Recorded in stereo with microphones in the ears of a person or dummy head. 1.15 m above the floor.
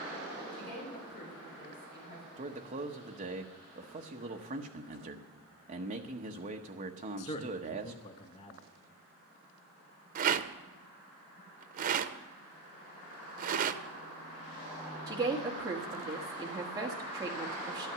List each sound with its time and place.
0.5 s a woman speaking: 35° left (ahead or behind), 7 m; by 2.3 s 30° left (ahead or behind), 6 m
2.4 s a man speaking: 30° right (ahead or behind), 1.0 m
7.2 s a man speaking: 35° left (ahead or behind), 1.3 m
10.2 s a rattle: 40° right (ahead or behind), 0.6 m
15.1 s a woman speaking: 15° right (ahead or behind), 1.5 m